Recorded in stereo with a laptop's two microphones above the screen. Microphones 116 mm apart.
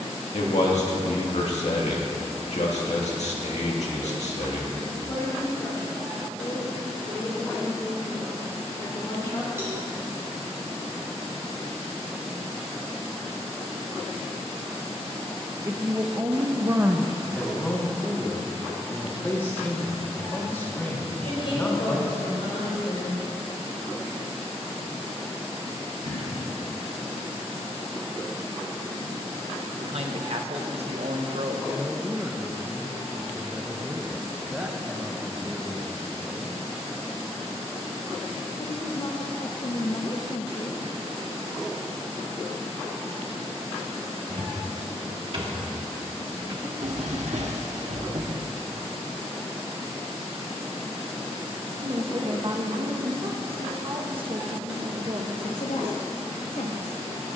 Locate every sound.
0.3 s a man speaking: 70° left (ahead or behind), 1.9 m
5.0 s a woman speaking: 30° left (ahead or behind), 3.5 m
9.6 s a cowbell: 20° right (ahead or behind), 1.8 m
15.7 s a woman speaking: 25° right (ahead or behind), 0.7 m
17.2 s a man speaking: 20° left (ahead or behind), 1.5 m
21.2 s a woman speaking: 55° left (ahead or behind), 4.5 m
26.0 s throat clearing: 65° left (ahead or behind), 4 m
29.8 s a man speaking: 60° right (ahead or behind), 1.0 m
31.7 s a man speaking: 10° right (ahead or behind), 0.6 m
38.6 s a woman speaking: 40° left (ahead or behind), 0.7 m
44.3 s a cupboard door: 50° right (ahead or behind), 1.9 m
46.6 s a drawer: 75° right (ahead or behind), 1.2 m
51.8 s a woman speaking: 50° right (ahead or behind), 1.2 m
55.4 s a woman speaking: 80° left, 1.8 m